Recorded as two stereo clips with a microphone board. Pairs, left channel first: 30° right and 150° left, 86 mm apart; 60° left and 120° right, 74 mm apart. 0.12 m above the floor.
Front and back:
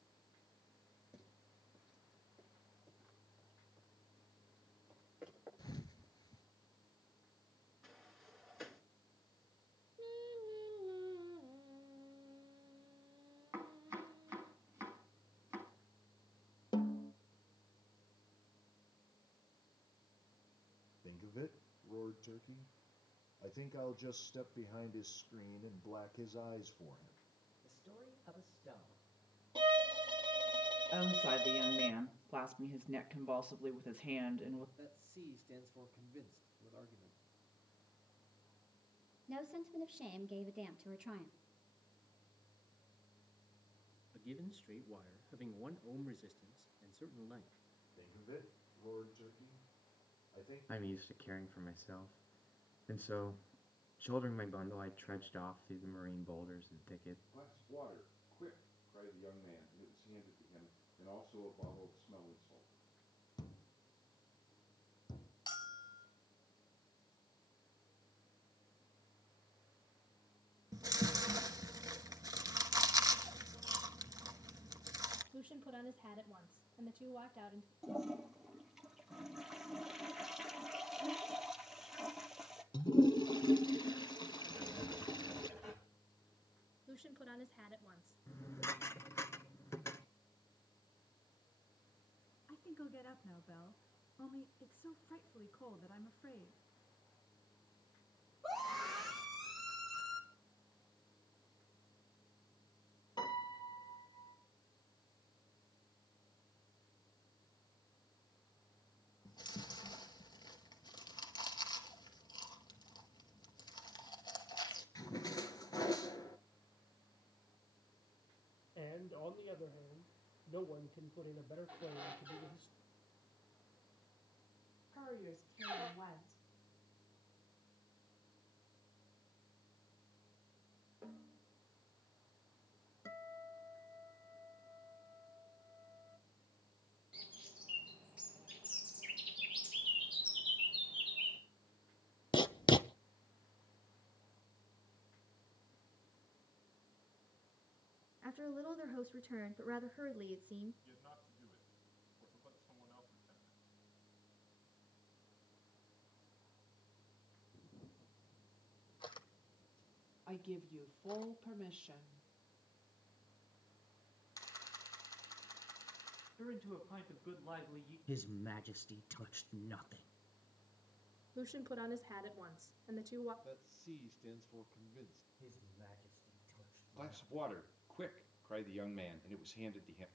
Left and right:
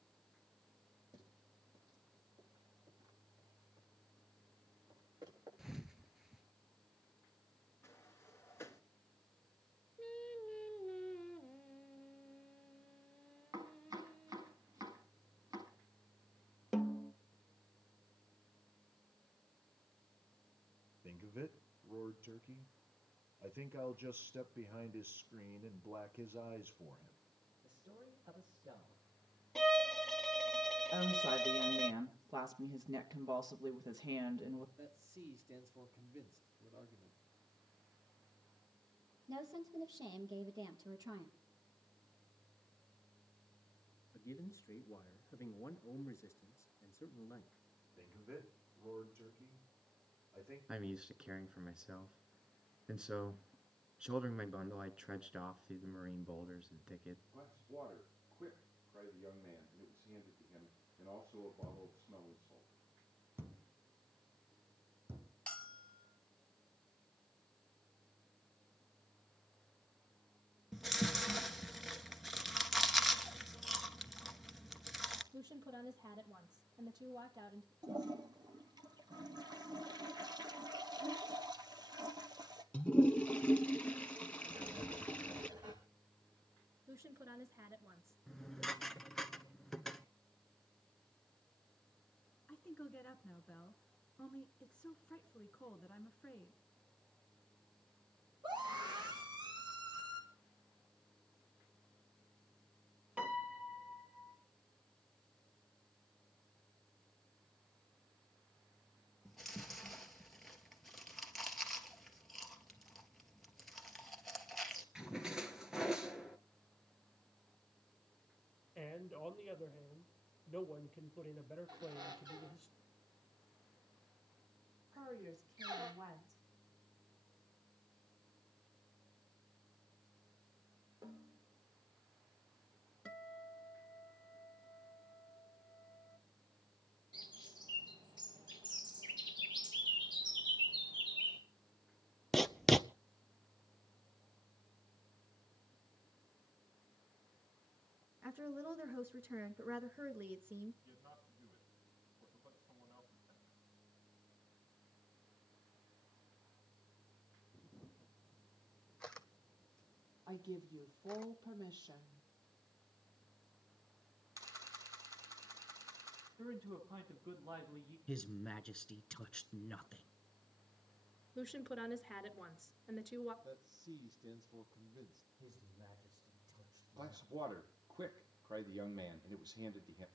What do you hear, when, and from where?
1.1 s footsteps: 130° right, 8.5 m; by 5.5 s 135° right, 6 m
5.6 s a thud: 35° right, 0.9 m
7.8 s a sliding door: 65° left, 1.7 m
10.0 s singing: 140° left, 1.4 m
13.5 s chopping: 150° right, 8 m
16.7 s a snare drum: 25° right, 1.7 m
21.0 s a man speaking: 65° right, 2.5 m
27.6 s a man speaking: 115° right, 8.5 m
29.6 s a violin: 145° left, 0.6 m
30.9 s a woman speaking: 140° right, 2.5 m
34.8 s a man speaking: 160° right, 2.5 m
39.3 s a woman speaking: 130° right, 3 m
44.1 s a man speaking: 65° left, 1.6 m
48.0 s a man speaking: 60° right, 9 m
50.7 s a man speaking: 55° right, 1.1 m
57.3 s a man speaking: 65° right, 5 m
61.6 s a thud: 65° right, 1.2 m
65.5 s a bell: 15° right, 2.5 m
70.7 s chewing: 155° left, 1.1 m
75.3 s a woman speaking: 140° right, 3 m
77.8 s a toilet flushing: 125° right, 1.3 m
82.7 s a toilet flushing: 15° right, 2.5 m
84.5 s writing: 125° right, 5.5 m
86.9 s a woman speaking: 125° right, 1.9 m
88.3 s dishes clattering: 20° right, 1.0 m
92.5 s a woman speaking: 5° left, 1.2 m
98.4 s a scream: 120° right, 7.5 m
103.2 s a piano: 50° right, 3 m
109.2 s chewing: 25° right, 1.7 m
115.0 s a splash: 40° right, 1.5 m
118.8 s a man speaking: 25° right, 3 m
121.7 s a squeak: 140° right, 3.5 m
124.9 s a woman speaking: 80° right, 5.5 m
131.0 s a snare drum: 140° right, 7 m
133.1 s a guitar: 10° right, 1.3 m
137.1 s a bird: 135° right, 3 m
142.3 s writing: 25° right, 0.6 m
148.2 s a woman speaking: 155° right, 1.7 m
150.8 s a man speaking: 115° right, 10 m
157.5 s a camera shutter: 15° right, 0.9 m
160.3 s a woman speaking: 135° right, 3.5 m
164.4 s a camera shutter: 80° right, 2.5 m
166.4 s a man speaking: 110° right, 9.5 m
168.1 s a man speaking: 10° right, 1.3 m
171.3 s a woman speaking: 150° left, 1.6 m
173.4 s a man speaking: 115° right, 3 m
175.4 s a man speaking: 145° right, 7.5 m
177.0 s a man speaking: 120° right, 3 m